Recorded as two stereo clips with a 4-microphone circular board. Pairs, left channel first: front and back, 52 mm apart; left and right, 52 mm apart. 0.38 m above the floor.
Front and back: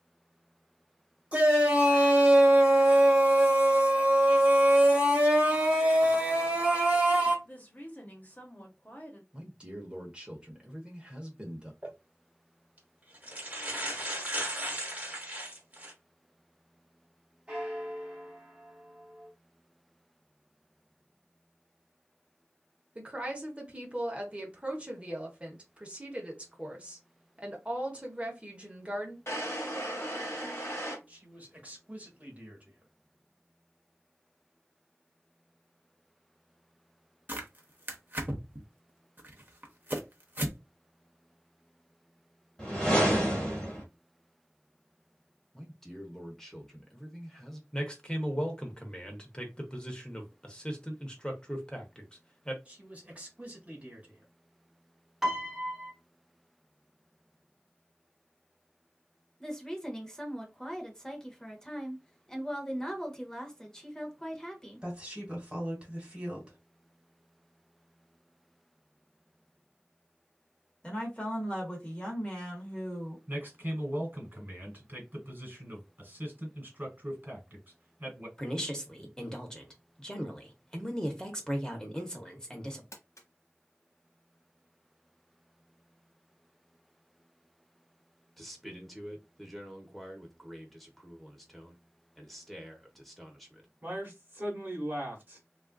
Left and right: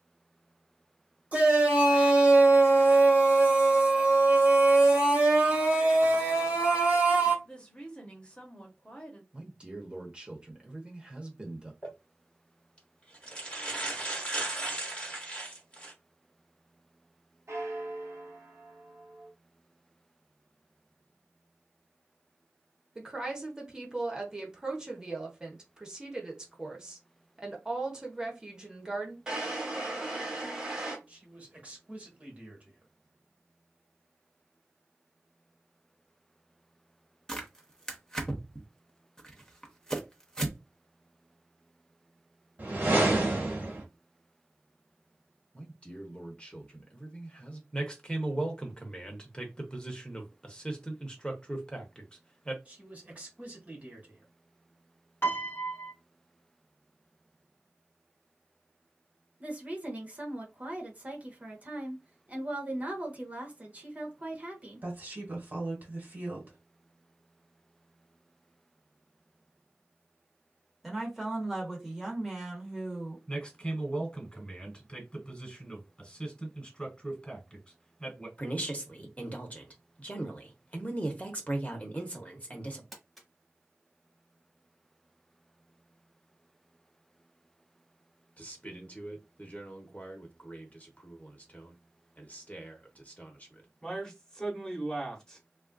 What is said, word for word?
This reasoning somewhat quieted. My dear Lord Chiltern, everything has been done. The cries of the people at the approach of the elephant preceded its course, and all took refuge in garden. She was exquisitely dear to him. My dear Lord Chiltern, everything has... Next came a welcome command to take the position of Assistant Instructor of Tactics. At she was exquisitely dear to him. This reasoning somewhat quieted Psyche for a time, and while the novelty lasted, she felt quite happy. Bathsheba followed to the field. Then I fell in love with a young man who... Next came a welcome command to take the position of Assistant Instructor of Tactics at what... Perniciously indulgent, generally, and when the effects break out in insolence and dis... To spit into it, the general inquired with grave disapproval in his tone and a stare of astonishment. Myers suddenly laughed.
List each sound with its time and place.
1.3 s a shout: 125° right, 1.6 m
7.5 s a woman speaking: 30° left, 1.0 m
9.3 s a man speaking: 130° right, 0.9 m
11.8 s crumpling: 140° left, 1.2 m
17.5 s a bell: 110° right, 1.1 m
22.9 s a woman speaking: 145° right, 1.0 m
29.3 s a drawer: 20° right, 1.2 m
31.1 s a man speaking: 140° right, 1.4 m
37.3 s tearing paper: 160° left, 0.7 m
42.6 s a whoosh: 65° right, 1.5 m
45.5 s a man speaking: 65° left, 0.9 m
47.7 s a man speaking: 40° left, 0.8 m
52.6 s a man speaking: 135° right, 1.6 m
55.2 s a piano: 95° left, 0.8 m
59.4 s a woman speaking: 70° right, 0.9 m
64.8 s a woman speaking: 120° right, 1.8 m
70.8 s a woman speaking: 15° right, 1.2 m
73.3 s a man speaking: 150° left, 1.8 m
78.4 s a woman speaking: 60° left, 0.9 m
82.9 s crumpling: straight ahead, 1.0 m
88.4 s a man speaking: 80° left, 0.9 m
93.8 s a man speaking: 155° left, 1.1 m